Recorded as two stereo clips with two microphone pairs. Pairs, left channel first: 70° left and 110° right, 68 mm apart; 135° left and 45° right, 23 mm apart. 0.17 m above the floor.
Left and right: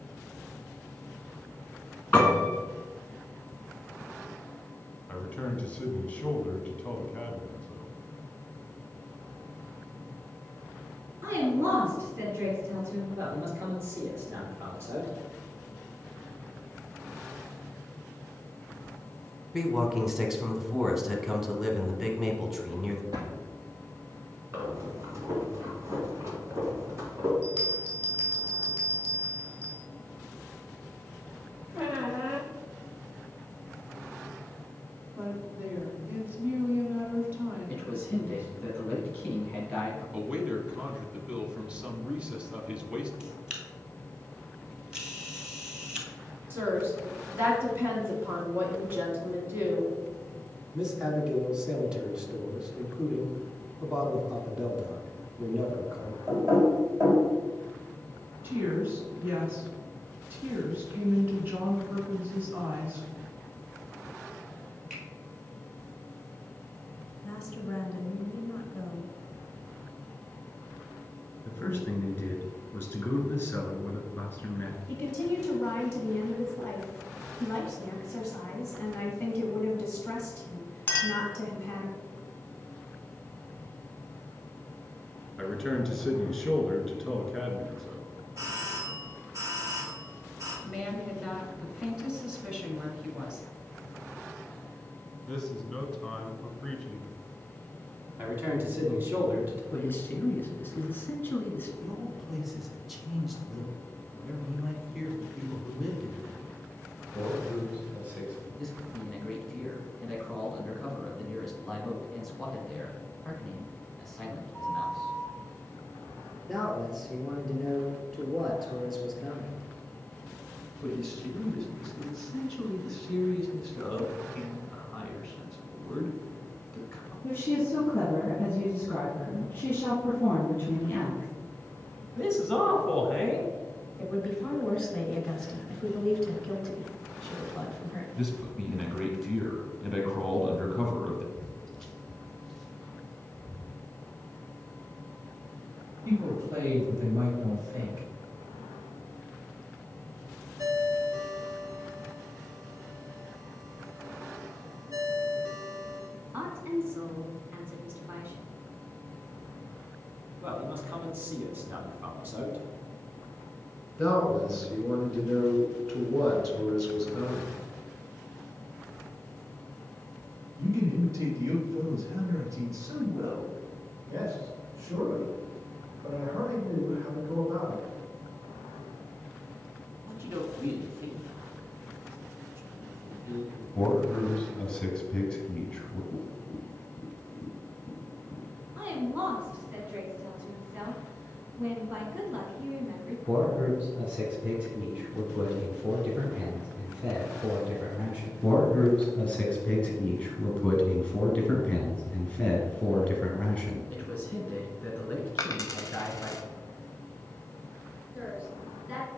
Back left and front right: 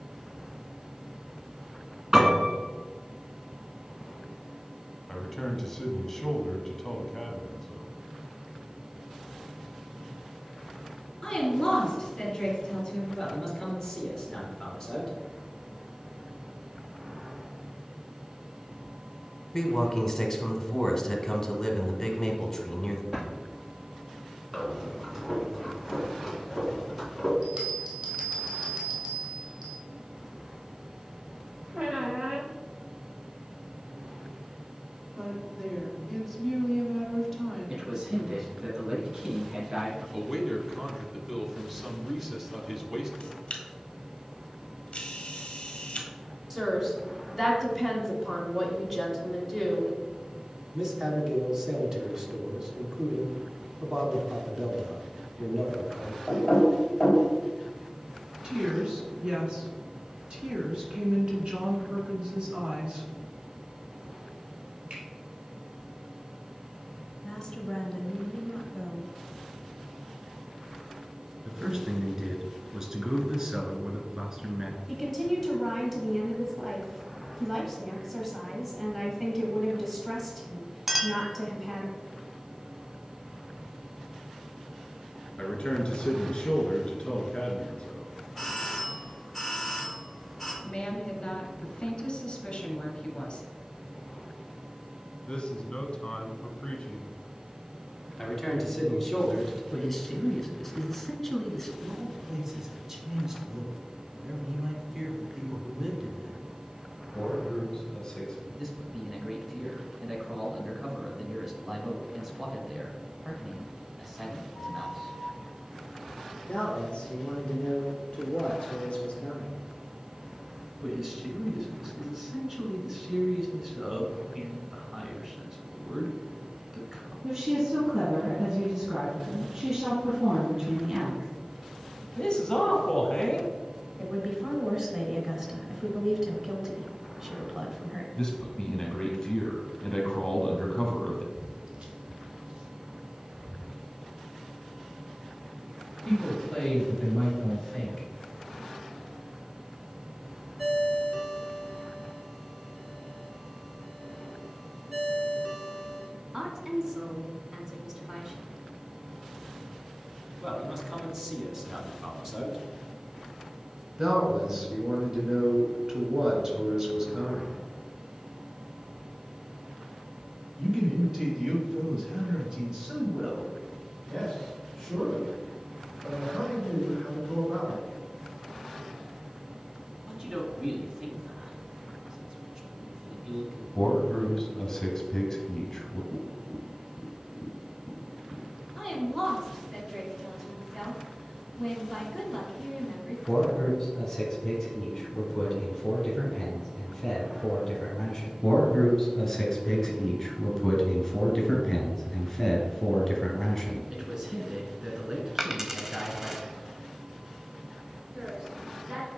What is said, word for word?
I returned to Sydney's shoulder to tell the cabin so. I am lost, said Drake to tell to him. Well, you must come and see us now you found us out. Three walking sticks from the forest had come to live in the big maple tree near the... A waiter conjured the bill from some recess of his waistcoat. Sirs, that depends upon what you gentlemen do. Miss Abigail's sanitary stores, including a bottle of Papa Delta, were never covered. Tears, yes, tears came into John Perkins's eyes. Master Brandon, you need not go. The first thing they did was to go to the cellar where the plaster met. He continued to ride to the end of his life. He liked the exercise, and I think it would have distressed him not to have had... I returned to Sydney's shoulder to tell the cabman so. The man had not the faintest suspicion where he was. This is no time for preaching. I returned to Sydney's shoulder to... But his seriousness is essentially as all places have changed a little. Whatever he might fear for people who lived in them. Or groups of six. This put me in a great fear, and I crawled under cover of the nearest live oak and squatted there, hearkening, as silent as a mouse. Doubtless he wanted to know to what Torres was coming. But his seriousness is essentially the seriousness of, in a higher sense of the word, if she is so clever as you describe her, she shall perform the training acts. This is awful, hey? It would be far worse, Lady Augusta, if we believed him guilty, she replied from her. This put me in a great fear, and I crawled under cover of it. People played that they might not think. Answered Mister Bishop. Well, you must come and see us now you found us out. Doubtless you wanted to know to what Torres was coming. You can imitate the old fellow's handwriting so well. Yes, surely. But how do you have to go about it? But you don't really think that. Four groups of six pigs each. I am lost, said Drake to himself, when by good luck he remembered. Four groups of six pigs each were put in four different pens and fed four different rations. Four groups of six pigs each were put in four different pens and fed four different rations. It was hinted that the late king had died by... Sirs, that...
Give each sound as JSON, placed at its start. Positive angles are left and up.
{"t": 2.1, "sound": "a piano", "azimuth_deg": 10, "distance_m": 2.0}
{"t": 5.1, "sound": "a man speaking", "azimuth_deg": 85, "distance_m": 1.0}
{"t": 11.2, "sound": "a woman speaking", "azimuth_deg": -150, "distance_m": 3.0}
{"t": 13.2, "sound": "a man speaking", "azimuth_deg": -155, "distance_m": 2.5}
{"t": 19.5, "sound": "a man speaking", "azimuth_deg": 175, "distance_m": 1.0}
{"t": 23.1, "sound": "a drawer", "azimuth_deg": -120, "distance_m": 1.9}
{"t": 24.5, "sound": "breathing", "azimuth_deg": -115, "distance_m": 2.0}
{"t": 27.4, "sound": "a bell", "azimuth_deg": -5, "distance_m": 2.0}
{"t": 31.7, "sound": "a squeak", "azimuth_deg": -35, "distance_m": 1.4}
{"t": 35.2, "sound": "a woman speaking", "azimuth_deg": -120, "distance_m": 1.4}
{"t": 37.7, "sound": "a man speaking", "azimuth_deg": 0, "distance_m": 3.0}
{"t": 40.1, "sound": "a man speaking", "azimuth_deg": -70, "distance_m": 1.0}
{"t": 43.2, "sound": "a camera shutter", "azimuth_deg": 175, "distance_m": 1.4}
{"t": 46.5, "sound": "a woman speaking", "azimuth_deg": -105, "distance_m": 1.7}
{"t": 50.7, "sound": "a man speaking", "azimuth_deg": -45, "distance_m": 1.3}
{"t": 56.3, "sound": "knocking", "azimuth_deg": -140, "distance_m": 3.0}
{"t": 58.4, "sound": "a woman speaking", "azimuth_deg": -55, "distance_m": 2.0}
{"t": 64.9, "sound": "a finger snap", "azimuth_deg": -25, "distance_m": 3.0}
{"t": 67.2, "sound": "a woman speaking", "azimuth_deg": 130, "distance_m": 1.0}
{"t": 71.5, "sound": "a man speaking", "azimuth_deg": 15, "distance_m": 2.0}
{"t": 74.9, "sound": "a woman speaking", "azimuth_deg": 10, "distance_m": 1.6}
{"t": 80.9, "sound": "a clink", "azimuth_deg": 20, "distance_m": 1.3}
{"t": 85.4, "sound": "a man speaking", "azimuth_deg": 165, "distance_m": 2.0}
{"t": 88.4, "sound": "a doorbell", "azimuth_deg": -130, "distance_m": 3.0}
{"t": 90.6, "sound": "a woman speaking", "azimuth_deg": 175, "distance_m": 1.5}
{"t": 95.3, "sound": "a man speaking", "azimuth_deg": 160, "distance_m": 1.5}
{"t": 98.2, "sound": "a man speaking", "azimuth_deg": -130, "distance_m": 1.4}
{"t": 99.7, "sound": "a man speaking", "azimuth_deg": 60, "distance_m": 1.2}
{"t": 101.8, "sound": "a man speaking", "azimuth_deg": -25, "distance_m": 1.1}
{"t": 107.1, "sound": "a man speaking", "azimuth_deg": -170, "distance_m": 2.0}
{"t": 108.6, "sound": "a man speaking", "azimuth_deg": 0, "distance_m": 1.5}
{"t": 114.5, "sound": "a flute", "azimuth_deg": -130, "distance_m": 2.0}
{"t": 116.5, "sound": "a man speaking", "azimuth_deg": 165, "distance_m": 2.5}
{"t": 120.8, "sound": "a man speaking", "azimuth_deg": 0, "distance_m": 1.7}
{"t": 127.2, "sound": "a woman speaking", "azimuth_deg": 15, "distance_m": 2.5}
{"t": 132.2, "sound": "a man speaking", "azimuth_deg": 170, "distance_m": 1.6}
{"t": 134.0, "sound": "a woman speaking", "azimuth_deg": 0, "distance_m": 1.5}
{"t": 138.2, "sound": "a man speaking", "azimuth_deg": 165, "distance_m": 1.6}
{"t": 141.3, "sound": "footsteps", "azimuth_deg": -5, "distance_m": 0.8}
{"t": 146.1, "sound": "a man speaking", "azimuth_deg": -135, "distance_m": 3.0}
{"t": 150.6, "sound": "a ringtone", "azimuth_deg": -125, "distance_m": 1.3}
{"t": 156.3, "sound": "a woman speaking", "azimuth_deg": -80, "distance_m": 1.4}
{"t": 160.4, "sound": "a man speaking", "azimuth_deg": -85, "distance_m": 1.2}
{"t": 164.0, "sound": "a man speaking", "azimuth_deg": -5, "distance_m": 2.0}
{"t": 170.6, "sound": "a man speaking", "azimuth_deg": -90, "distance_m": 2.5}
{"t": 174.1, "sound": "a man speaking", "azimuth_deg": -95, "distance_m": 2.5}
{"t": 180.0, "sound": "a man speaking", "azimuth_deg": -80, "distance_m": 1.4}
{"t": 183.8, "sound": "a man speaking", "azimuth_deg": 115, "distance_m": 1.2}
{"t": 186.1, "sound": "tapping", "azimuth_deg": 40, "distance_m": 1.3}
{"t": 188.8, "sound": "a woman speaking", "azimuth_deg": -95, "distance_m": 1.3}
{"t": 193.3, "sound": "a man speaking", "azimuth_deg": -160, "distance_m": 1.5}
{"t": 198.4, "sound": "a man speaking", "azimuth_deg": 95, "distance_m": 1.6}
{"t": 203.9, "sound": "a man speaking", "azimuth_deg": 5, "distance_m": 2.5}
{"t": 205.4, "sound": "a dropped coin", "azimuth_deg": 35, "distance_m": 0.8}
{"t": 208.1, "sound": "a woman speaking", "azimuth_deg": -45, "distance_m": 2.5}